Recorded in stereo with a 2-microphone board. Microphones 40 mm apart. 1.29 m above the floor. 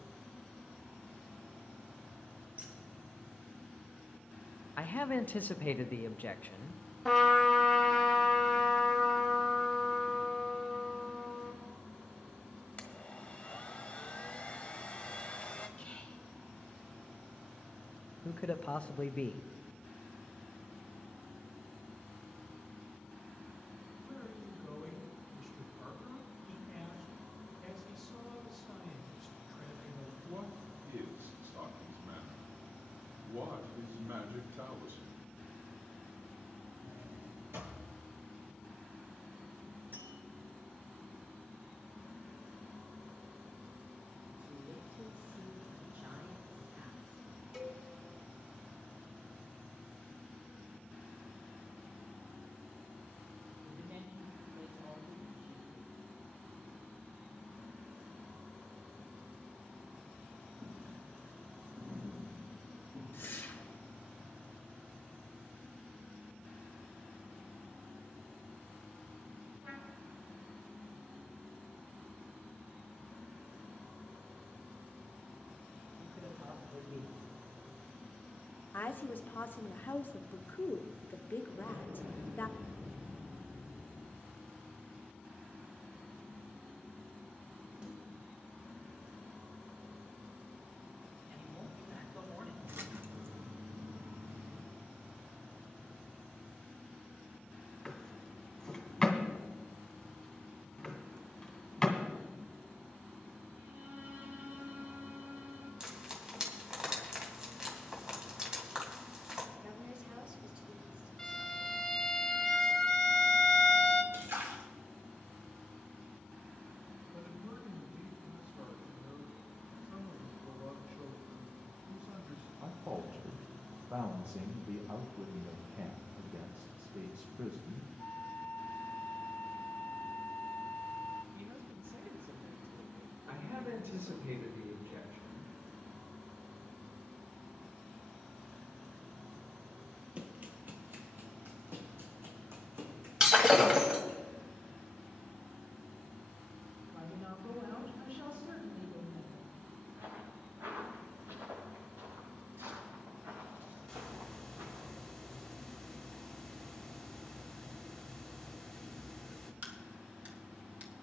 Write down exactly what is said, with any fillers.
I have anticipated the objection. Who could it possibly be? Where are you going, Mister Parker? He asked, as he saw the scientist tramping along. What is Stockton's Manor? What is Magic Talisman? To live to see a giant pass. The dimension is the place all movement should be. Who could it possibly be? As he was passing the house of Buku, the big rat, that and he won't be back till morning. The governor's house was to the east. But it hurt him deep in his heart to know that some of his beloved children, whose understanding... I faltered, balancing the outwitting of Kemp against State's prison. He has been saying some things lately. I have anticipated the objection. If I cannot go out, I shall certainly go there.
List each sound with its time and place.
2.6 s keys jangling: 35° right (ahead or behind), 3.5 m
4.8 s a man speaking: 45° left (ahead or behind), 0.5 m
7.0 s a trumpet: centre (ahead or behind), 2 m
12.8 s a blender: 30° left (ahead or behind), 1.5 m
15.8 s whispering: 30° left (ahead or behind), 1.5 m
18.2 s a man speaking: 30° left (ahead or behind), 0.6 m
24.0 s a man speaking: 5° right (ahead or behind), 3 m
30.2 s a man speaking: 85° right, 3 m
36.8 s a drawer: 70° right (ahead or behind), 5 m
39.9 s tapping: 60° right (ahead or behind), 7.5 m
44.4 s a woman speaking: 60° right (ahead or behind), 2 m
47.5 s a cowbell: 15° right (ahead or behind), 2.5 m
53.6 s a man speaking: 75° right (ahead or behind), 1.7 m
60.6 s a dropped coin: 40° right (ahead or behind), 6.5 m
63.1 s a whoosh: 60° left (ahead or behind), 1.1 m
69.6 s a trumpet: 40° right (ahead or behind), 3.5 m
76.0 s a man speaking: 40° right (ahead or behind), 2 m
78.7 s a woman speaking: 50° left (ahead or behind), 0.8 m
81.5 s an explosion: 85° right, 4.5 m
87.8 s a snare drum: 20° right (ahead or behind), 3.5 m
91.3 s a man speaking: 25° right (ahead or behind), 2.5 m
92.6 s a splash: 65° right (ahead or behind), 1.0 m
97.8 s a drawer: 15° left (ahead or behind), 2 m
103.6 s a violin: 60° right (ahead or behind), 5 m
105.8 s frying: 15° right (ahead or behind), 2.5 m
109.5 s a woman speaking: 30° right (ahead or behind), 3.5 m
111.2 s a violin: 10° left (ahead or behind), 1.3 m
114.1 s a splash: 80° right, 3 m
117.1 s a man speaking: 45° right (ahead or behind), 5 m
122.6 s a man speaking: 45° right (ahead or behind), 1.1 m
128.0 s a flute: 55° left (ahead or behind), 0.5 m
131.3 s a woman speaking: 70° right (ahead or behind), 1.5 m
133.3 s a man speaking: 85° right, 4.5 m
140.2 s running footsteps: 30° right (ahead or behind), 1.5 m; by 144.2 s 80° right, 6 m
143.2 s breaking glass: 20° right (ahead or behind), 2.5 m
146.9 s a woman speaking: 45° right (ahead or behind), 3 m
150.0 s footsteps: 80° right, 6.5 m
153.8 s a hiss: 10° left (ahead or behind), 2.5 m
159.6 s a crack: 45° right (ahead or behind), 1.9 m